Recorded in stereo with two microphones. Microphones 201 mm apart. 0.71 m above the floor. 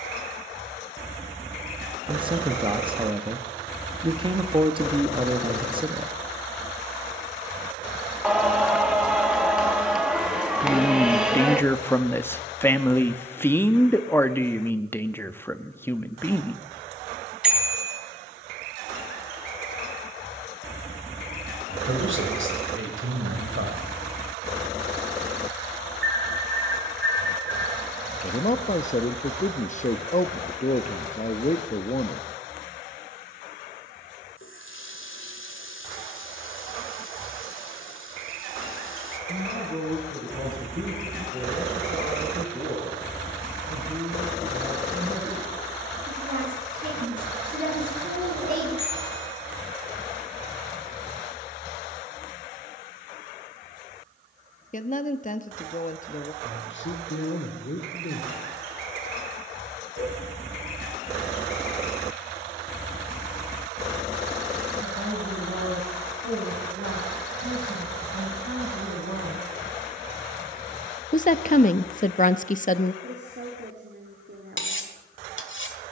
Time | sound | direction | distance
2.1 | a man speaking | 25° right (ahead or behind) | 1.0 m
8.2 | singing | 5° right (ahead or behind) | 1.2 m
10.6 | a man speaking | 10° left (ahead or behind) | 0.7 m
17.4 | a bicycle bell | 5° right (ahead or behind) | 3.5 m
21.7 | a man speaking | 75° right (ahead or behind) | 3 m
26.0 | an alarm | 55° right (ahead or behind) | 3.5 m
28.2 | a man speaking | 35° left (ahead or behind) | 0.6 m
34.4 | a running tap | 85° left | 1.6 m
39.3 | a man speaking | 45° right (ahead or behind) | 7 m
46.1 | a woman speaking | 45° right (ahead or behind) | 9.5 m
48.8 | a bicycle bell | 30° right (ahead or behind) | 7.5 m
54.7 | a woman speaking | 40° left (ahead or behind) | 0.8 m
56.4 | a man speaking | 70° left (ahead or behind) | 2 m
60.0 | a cowbell | 85° right | 8.5 m
64.8 | a woman speaking | 70° right (ahead or behind) | 5 m
71.1 | a woman speaking | 40° left (ahead or behind) | 0.5 m
73.0 | a woman speaking | 60° right (ahead or behind) | 2 m
74.6 | cutlery clinking | 75° left (ahead or behind) | 1.3 m